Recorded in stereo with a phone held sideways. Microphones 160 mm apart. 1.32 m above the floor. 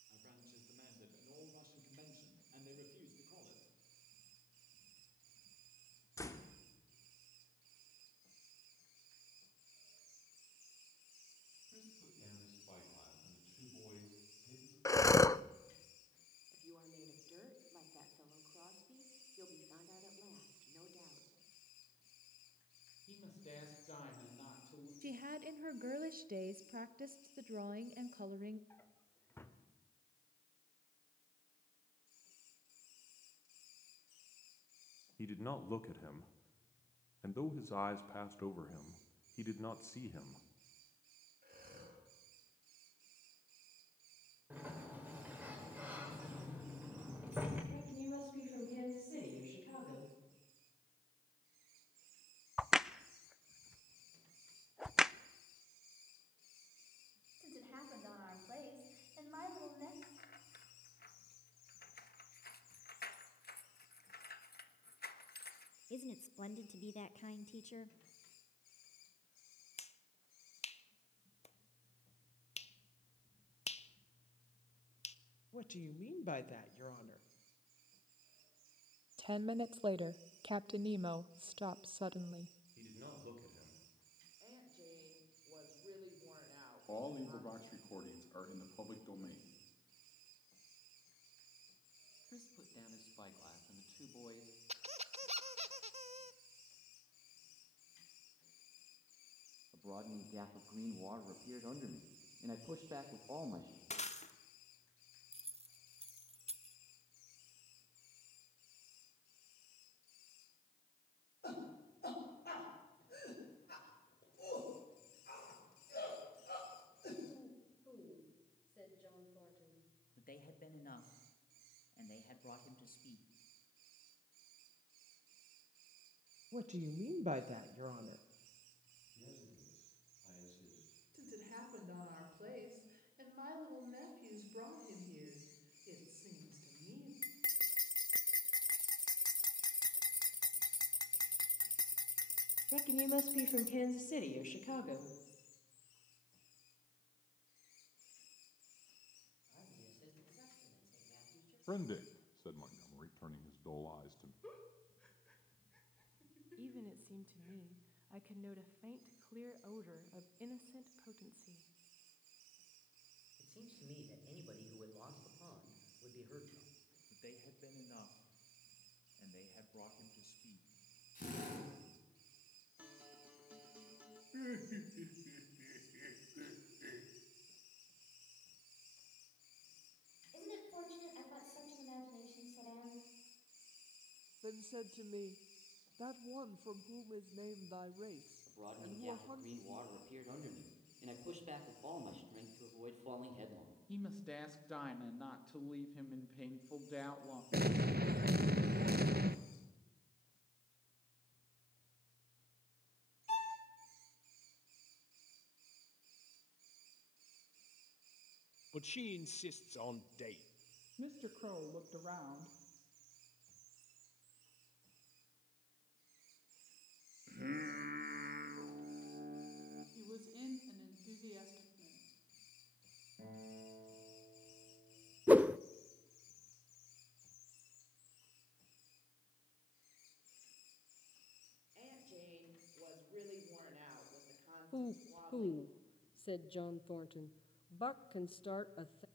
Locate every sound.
0.1 s a man speaking: 80° right, 5 m; by 3.7 s 55° right (ahead or behind), 4 m
6.2 s a door slam: 20° left (ahead or behind), 2.0 m
11.7 s a man speaking: 40° left (ahead or behind), 9.5 m
14.8 s breathing: 20° left (ahead or behind), 0.5 m
16.5 s a woman speaking: 5° right (ahead or behind), 4.5 m
23.1 s a woman speaking: 45° left (ahead or behind), 5 m
25.0 s a woman speaking: 65° right (ahead or behind), 1.2 m
28.7 s a drawer: 15° left (ahead or behind), 1.7 m
35.2 s a man speaking: 15° left (ahead or behind), 1.2 m
41.4 s breathing: 70° right (ahead or behind), 7 m
44.5 s a sliding door: 10° right (ahead or behind), 6 m
47.7 s a woman speaking: 70° left (ahead or behind), 8.5 m
52.6 s a crack: 5° right (ahead or behind), 0.5 m
57.4 s a woman speaking: 15° right (ahead or behind), 6.5 m
60.0 s keys jangling: 80° left, 1.4 m
65.9 s a woman speaking: 50° left (ahead or behind), 0.7 m
69.8 s a finger snap: 40° left (ahead or behind), 0.8 m
75.5 s a woman speaking: 55° left (ahead or behind), 1.3 m
79.2 s a woman speaking: 35° right (ahead or behind), 0.5 m
82.8 s a man speaking: 85° right, 5 m
84.4 s a woman speaking: 30° right (ahead or behind), 5 m
86.9 s a man speaking: 25° left (ahead or behind), 3.5 m
92.3 s a man speaking: 30° left (ahead or behind), 2.5 m
94.7 s a squeak: 45° right (ahead or behind), 0.8 m
99.7 s a man speaking: 20° right (ahead or behind), 2.0 m
103.9 s breaking glass: 45° left (ahead or behind), 1.8 m
105.3 s keys jangling: 40° right (ahead or behind), 0.5 m
111.4 s a shout: 85° left, 6.5 m
117.3 s a woman speaking: 10° left (ahead or behind), 7.5 m
120.2 s a man speaking: 65° left (ahead or behind), 2.5 m
126.5 s a woman speaking: 50° right (ahead or behind), 1.2 m
129.2 s a man speaking: 45° left (ahead or behind), 9 m
131.1 s a woman speaking: 65° right (ahead or behind), 6 m
137.2 s cutlery clinking: 25° left (ahead or behind), 0.7 m
142.7 s a woman speaking: 55° left (ahead or behind), 3 m
149.5 s a man speaking: 70° left (ahead or behind), 9.5 m
151.7 s a man speaking: 25° left (ahead or behind), 0.7 m
154.4 s a giggle: 5° left (ahead or behind), 5 m
156.6 s a woman speaking: 10° right (ahead or behind), 1.6 m
163.4 s a man speaking: 5° right (ahead or behind), 5.5 m
167.1 s a man speaking: 70° left (ahead or behind), 2.5 m
171.2 s a drill: 55° left (ahead or behind), 8.5 m
172.8 s a guitar: 10° right (ahead or behind), 2.5 m
174.3 s laughter: 75° right (ahead or behind), 3.5 m
180.3 s a woman speaking: 45° left (ahead or behind), 8 m
184.4 s a woman speaking: 35° right (ahead or behind), 0.6 m
188.5 s a man speaking: 45° right (ahead or behind), 4.5 m
193.9 s a woman speaking: 5° left (ahead or behind), 1.9 m
197.5 s an explosion: 80° right, 0.9 m
203.3 s a violin: 40° left (ahead or behind), 3.5 m
208.7 s a man speaking: 45° left (ahead or behind), 0.7 m
211.0 s a woman speaking: 40° right (ahead or behind), 1.4 m
217.3 s singing: 80° right, 1.7 m
219.9 s a woman speaking: 30° right (ahead or behind), 4 m
223.2 s a guitar: 75° right (ahead or behind), 8.5 m
225.3 s a whoosh: 10° right (ahead or behind), 0.5 m
231.8 s a woman speaking: 45° right (ahead or behind), 5 m
234.7 s a woman speaking: 35° left (ahead or behind), 0.7 m